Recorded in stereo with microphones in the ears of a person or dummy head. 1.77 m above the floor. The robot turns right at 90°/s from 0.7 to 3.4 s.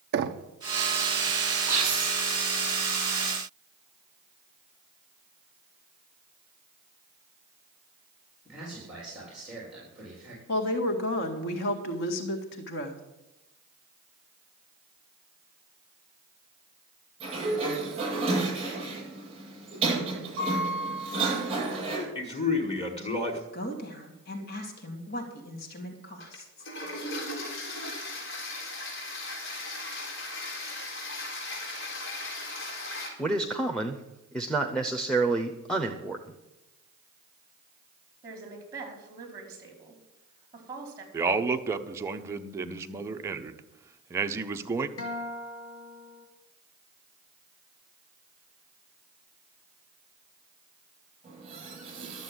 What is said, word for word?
While they were gone, we helped Elizabeth to dress. It's really a delight. Go down and ask him what the instrument costs. What is common is not necessarily unimportant. There's a Macbeth livery stable, a Falstaff. They all looked up as Oinvand and his mother entered, and as he was going...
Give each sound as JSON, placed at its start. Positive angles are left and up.
{"t": 0.1, "sound": "knocking", "side_deg": -60, "distance_m": 0.8}
{"t": 1.7, "sound": "whispering", "azimuth_deg": -110, "distance_m": 6.5}
{"t": 8.4, "sound": "a man speaking", "side_deg": 0, "distance_m": 4.0}
{"t": 10.5, "sound": "a woman speaking", "side_deg": 60, "distance_m": 1.8}
{"t": 17.2, "sound": "a sliding door", "side_deg": -25, "distance_m": 9.5}
{"t": 22.1, "sound": "a man speaking", "side_deg": 25, "distance_m": 1.6}
{"t": 23.5, "sound": "a woman speaking", "side_deg": 65, "distance_m": 3.5}
{"t": 26.2, "sound": "a toilet flushing", "side_deg": 70, "distance_m": 3.5}
{"t": 33.2, "sound": "a man speaking", "side_deg": -5, "distance_m": 0.7}
{"t": 38.2, "sound": "a woman speaking", "side_deg": -15, "distance_m": 5.0}
{"t": 41.1, "sound": "a man speaking", "side_deg": -10, "distance_m": 1.0}
{"t": 45.0, "sound": "a guitar", "side_deg": 70, "distance_m": 2.5}
{"t": 51.2, "sound": "a running tap", "side_deg": -25, "distance_m": 6.5}